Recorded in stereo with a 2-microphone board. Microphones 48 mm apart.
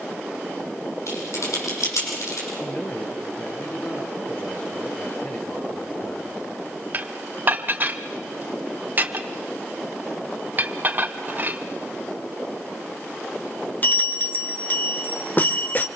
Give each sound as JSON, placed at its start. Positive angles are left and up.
{"t": 1.1, "sound": "typing on a keyboard", "side_deg": 70, "distance_m": 6.5}
{"t": 2.5, "sound": "a man speaking", "side_deg": 45, "distance_m": 8.0}
{"t": 6.9, "sound": "dishes clattering", "side_deg": -40, "distance_m": 1.2}
{"t": 13.8, "sound": "a bell", "side_deg": 35, "distance_m": 1.4}